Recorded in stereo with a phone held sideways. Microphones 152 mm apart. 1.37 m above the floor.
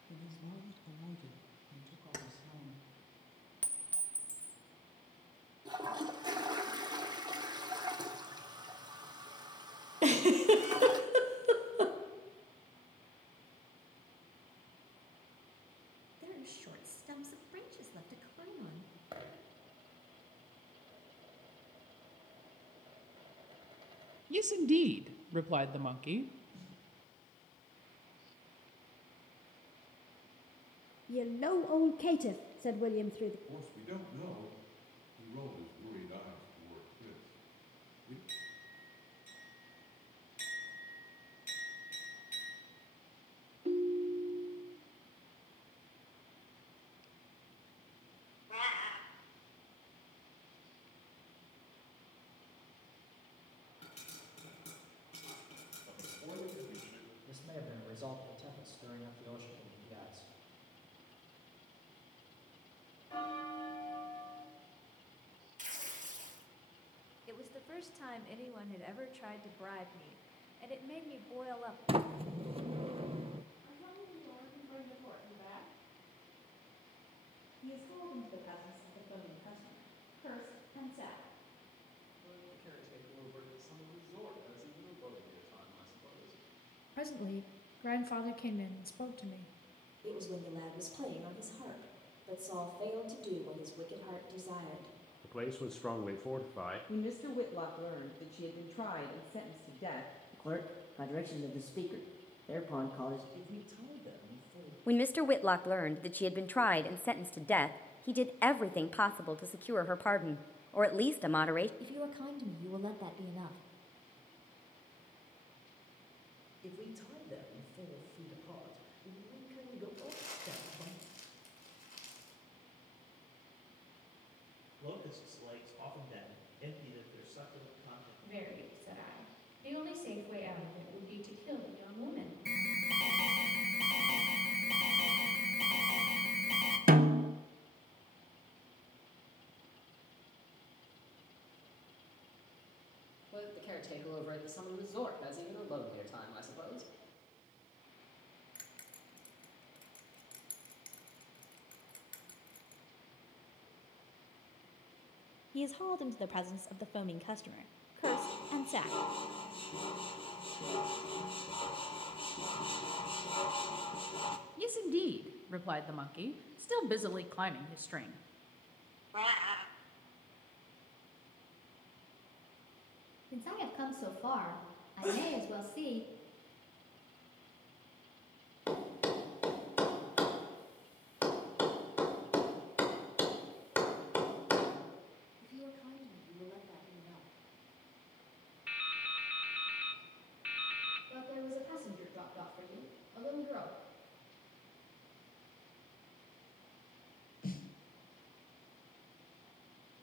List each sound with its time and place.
0.1 s a woman speaking: 70° left (ahead or behind), 1.9 m; by 2.8 s 40° right (ahead or behind), 3 m
2.1 s keys jangling: 55° left (ahead or behind), 1.1 m
3.6 s a clink: 10° left (ahead or behind), 0.8 m
5.7 s a toilet flushing: 30° right (ahead or behind), 0.8 m
10.0 s a giggle: 50° right (ahead or behind), 1.0 m
16.2 s a woman speaking: 85° right, 1.7 m
19.1 s a dropped coin: 35° right (ahead or behind), 1.5 m
24.3 s a woman speaking: 55° right (ahead or behind), 0.6 m
26.5 s a snare drum: 40° right (ahead or behind), 1.8 m
31.1 s a woman speaking: 60° left (ahead or behind), 0.6 m
33.5 s a man speaking: 85° right, 3 m
38.3 s a clink: 60° left (ahead or behind), 7 m
43.6 s a ringtone: 45° right (ahead or behind), 0.6 m
48.5 s a cat meowing: 50° left (ahead or behind), 1.6 m
53.8 s a pop: 45° left (ahead or behind), 6 m
55.9 s a man speaking: 90° right, 7 m
57.3 s a man speaking: 30° right (ahead or behind), 3.5 m
63.1 s a bell: 30° left (ahead or behind), 1.6 m
65.6 s tearing paper: 55° right (ahead or behind), 1.2 m
67.3 s a woman speaking: centre (ahead or behind), 1.3 m
71.9 s a sliding door: 40° right (ahead or behind), 0.6 m
73.6 s a woman speaking: 40° left (ahead or behind), 3.5 m
77.6 s a woman speaking: 60° left (ahead or behind), 3 m
82.2 s a man speaking: centre (ahead or behind), 7.5 m
87.0 s a woman speaking: 85° left, 1.2 m
90.0 s a woman speaking: 30° right (ahead or behind), 4.5 m
95.2 s a man speaking: 5° left (ahead or behind), 0.8 m
96.9 s a woman speaking: 45° left (ahead or behind), 1.4 m
100.3 s a man speaking: 15° left (ahead or behind), 1.4 m
103.3 s a man speaking: 60° right (ahead or behind), 2.5 m
104.9 s a woman speaking: 10° left (ahead or behind), 0.6 m
111.8 s a woman speaking: 30° right (ahead or behind), 1.3 m
116.6 s a man speaking: centre (ahead or behind), 4 m
120.0 s crumpling: 70° left (ahead or behind), 2.5 m
124.8 s a man speaking: 80° right, 3.5 m
128.2 s a woman speaking: 75° right (ahead or behind), 6.5 m
132.4 s an alarm: centre (ahead or behind), 2.5 m
136.9 s a snare drum: 70° right (ahead or behind), 0.6 m
143.3 s a man speaking: 30° left (ahead or behind), 3 m
148.6 s a bell: 30° left (ahead or behind), 1.1 m
155.5 s a woman speaking: 45° left (ahead or behind), 0.6 m
158.0 s dishes clattering: 35° left (ahead or behind), 1.0 m
164.6 s a woman speaking: 10° right (ahead or behind), 0.9 m
169.1 s a cat meowing: 40° right (ahead or behind), 0.7 m
173.3 s a woman speaking: 65° left (ahead or behind), 2.5 m
175.0 s a sneeze: 15° left (ahead or behind), 1.8 m
178.7 s a thud: 15° left (ahead or behind), 1.8 m
185.4 s a woman speaking: centre (ahead or behind), 3 m
188.7 s dripping: 10° right (ahead or behind), 1.0 m
191.1 s a woman speaking: 45° right (ahead or behind), 4.5 m
197.4 s a snare drum: 70° left (ahead or behind), 0.8 m